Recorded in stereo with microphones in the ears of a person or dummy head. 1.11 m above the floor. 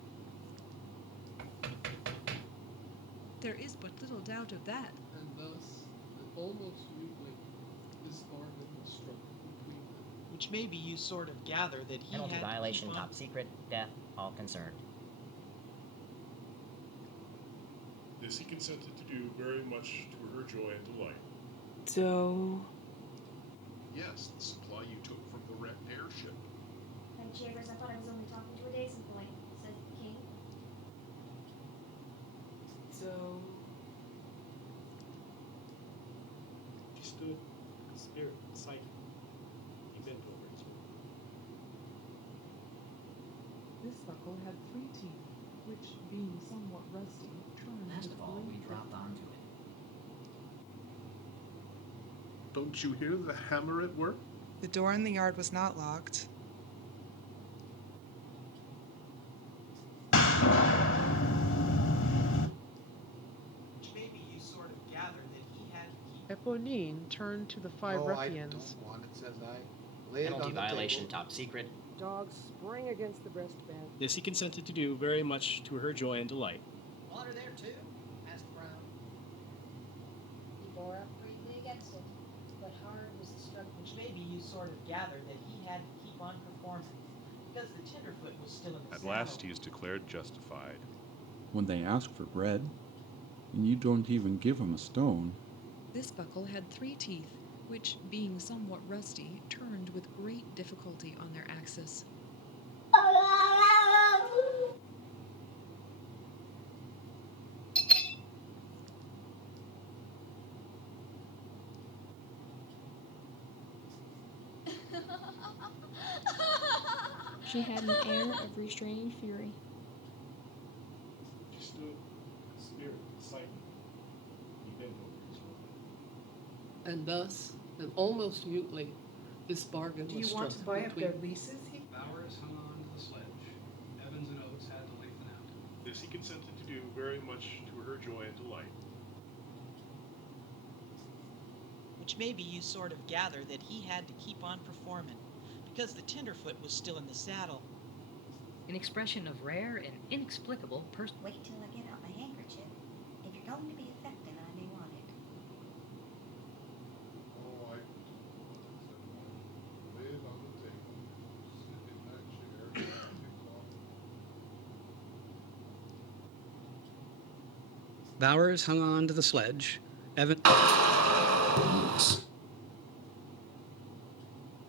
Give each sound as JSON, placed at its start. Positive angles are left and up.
{"t": 1.4, "sound": "knocking", "side_deg": -65, "distance_m": 6.0}
{"t": 3.4, "sound": "a woman speaking", "side_deg": 45, "distance_m": 0.9}
{"t": 5.1, "sound": "a woman speaking", "side_deg": 15, "distance_m": 2.5}
{"t": 10.3, "sound": "a man speaking", "side_deg": 20, "distance_m": 1.0}
{"t": 12.1, "sound": "a man speaking", "side_deg": -15, "distance_m": 0.7}
{"t": 18.2, "sound": "a man speaking", "side_deg": -85, "distance_m": 4.5}
{"t": 21.9, "sound": "a woman speaking", "side_deg": 30, "distance_m": 0.7}
{"t": 23.9, "sound": "a man speaking", "side_deg": 70, "distance_m": 2.5}
{"t": 27.2, "sound": "a woman speaking", "side_deg": 65, "distance_m": 6.0}
{"t": 32.9, "sound": "a woman speaking", "side_deg": 40, "distance_m": 5.0}
{"t": 37.0, "sound": "a man speaking", "side_deg": 80, "distance_m": 2.0}
{"t": 43.8, "sound": "a woman speaking", "side_deg": 15, "distance_m": 1.7}
{"t": 47.8, "sound": "a man speaking", "side_deg": -50, "distance_m": 5.5}
{"t": 52.5, "sound": "a man speaking", "side_deg": 65, "distance_m": 1.4}
{"t": 54.6, "sound": "a woman speaking", "side_deg": -55, "distance_m": 0.7}
{"t": 60.1, "sound": "a door slam", "side_deg": 55, "distance_m": 1.6}
{"t": 63.7, "sound": "a man speaking", "side_deg": 85, "distance_m": 6.5}
{"t": 66.3, "sound": "a woman speaking", "side_deg": 5, "distance_m": 0.5}
{"t": 67.9, "sound": "a man speaking", "side_deg": -20, "distance_m": 3.0}
{"t": 70.2, "sound": "a man speaking", "side_deg": -10, "distance_m": 2.0}
{"t": 71.9, "sound": "a woman speaking", "side_deg": -15, "distance_m": 0.5}
{"t": 74.0, "sound": "a man speaking", "side_deg": 25, "distance_m": 0.6}
{"t": 77.1, "sound": "a man speaking", "side_deg": -30, "distance_m": 8.0}
{"t": 80.6, "sound": "a woman speaking", "side_deg": 25, "distance_m": 6.0}
{"t": 83.8, "sound": "a man speaking", "side_deg": 25, "distance_m": 5.0}
{"t": 88.9, "sound": "a man speaking", "side_deg": 0, "distance_m": 0.5}
{"t": 91.5, "sound": "a man speaking", "side_deg": -30, "distance_m": 0.6}
{"t": 95.9, "sound": "a woman speaking", "side_deg": 40, "distance_m": 0.7}
{"t": 102.9, "sound": "a scream", "side_deg": 25, "distance_m": 1.8}
{"t": 107.8, "sound": "a bell", "side_deg": 0, "distance_m": 1.4}
{"t": 114.7, "sound": "laughter", "side_deg": 65, "distance_m": 1.2}
{"t": 117.5, "sound": "a woman speaking", "side_deg": 30, "distance_m": 0.7}
{"t": 121.5, "sound": "a man speaking", "side_deg": 20, "distance_m": 5.5}
{"t": 126.8, "sound": "a woman speaking", "side_deg": -15, "distance_m": 1.8}
{"t": 130.1, "sound": "a woman speaking", "side_deg": 5, "distance_m": 4.0}
{"t": 131.9, "sound": "a man speaking", "side_deg": 50, "distance_m": 7.0}
{"t": 135.8, "sound": "a man speaking", "side_deg": 0, "distance_m": 3.5}
{"t": 142.0, "sound": "a man speaking", "side_deg": -35, "distance_m": 1.1}
{"t": 148.7, "sound": "a man speaking", "side_deg": 45, "distance_m": 1.1}
{"t": 151.2, "sound": "a woman speaking", "side_deg": -15, "distance_m": 6.0}
{"t": 157.3, "sound": "a man speaking", "side_deg": 40, "distance_m": 4.0}
{"t": 162.7, "sound": "a cough", "side_deg": 85, "distance_m": 5.5}
{"t": 168.2, "sound": "a man speaking", "side_deg": -50, "distance_m": 0.5}
{"t": 170.4, "sound": "a drill", "side_deg": -80, "distance_m": 3.0}